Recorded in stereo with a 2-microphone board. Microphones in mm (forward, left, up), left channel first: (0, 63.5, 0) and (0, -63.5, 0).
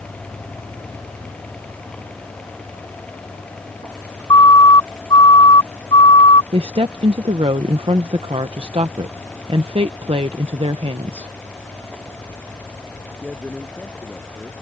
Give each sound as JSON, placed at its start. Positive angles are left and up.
{"t": 4.3, "sound": "a siren", "side_deg": 30}
{"t": 6.5, "sound": "a woman speaking", "side_deg": -45}
{"t": 13.2, "sound": "a man speaking", "side_deg": 0}